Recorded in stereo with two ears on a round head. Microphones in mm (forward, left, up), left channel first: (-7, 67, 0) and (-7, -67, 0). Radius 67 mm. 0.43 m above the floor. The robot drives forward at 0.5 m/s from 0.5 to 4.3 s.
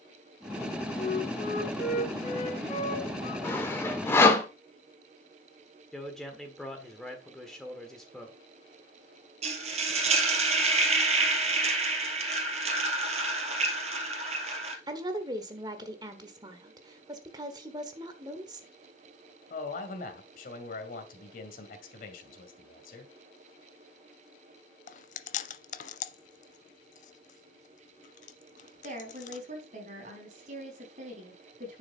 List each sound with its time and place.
1.0 s a flute: 70° left (ahead or behind), 1.5 m; by 3.3 s 40° left (ahead or behind), 2 m
3.4 s sawing: 15° left (ahead or behind), 1.6 m
5.9 s a man speaking: 5° left (ahead or behind), 1.4 m
9.4 s frying: 45° right (ahead or behind), 2 m
14.9 s a woman speaking: 25° right (ahead or behind), 1.3 m
19.5 s a man speaking: 60° left (ahead or behind), 2 m
24.9 s chewing: 50° left (ahead or behind), 0.6 m
28.8 s a woman speaking: 50° right (ahead or behind), 4 m